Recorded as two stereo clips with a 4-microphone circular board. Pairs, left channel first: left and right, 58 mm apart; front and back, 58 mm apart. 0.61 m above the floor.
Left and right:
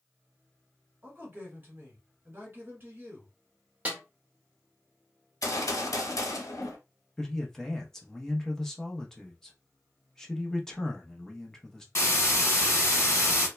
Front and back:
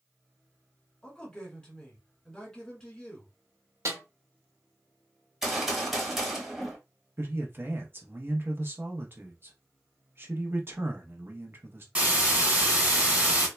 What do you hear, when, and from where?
1.0 s a man speaking: 70° right, 1.4 m
3.9 s a snare drum: 155° right, 0.9 m
5.4 s a gunshot: 95° left, 0.9 m
7.2 s a man speaking: 165° left, 0.7 m
11.9 s a hiss: 115° left, 1.6 m